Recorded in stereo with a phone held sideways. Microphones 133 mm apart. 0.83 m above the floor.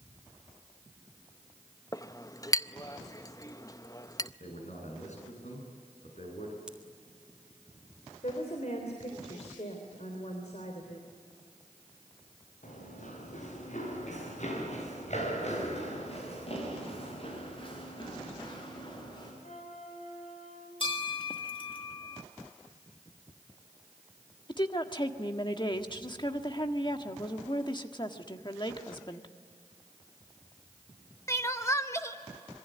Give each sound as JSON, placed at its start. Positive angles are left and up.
{"t": 1.9, "sound": "a clink", "side_deg": 25, "distance_m": 0.5}
{"t": 4.4, "sound": "a man speaking", "side_deg": 60, "distance_m": 9.0}
{"t": 6.7, "sound": "a pop", "side_deg": -10, "distance_m": 2.5}
{"t": 8.2, "sound": "a woman speaking", "side_deg": 60, "distance_m": 3.5}
{"t": 12.6, "sound": "running footsteps", "side_deg": 75, "distance_m": 9.0}
{"t": 19.4, "sound": "a flute", "side_deg": 70, "distance_m": 7.0}
{"t": 20.8, "sound": "a bell", "side_deg": 40, "distance_m": 1.7}
{"t": 24.5, "sound": "a woman speaking", "side_deg": 35, "distance_m": 1.5}
{"t": 31.3, "sound": "crying", "side_deg": 20, "distance_m": 1.0}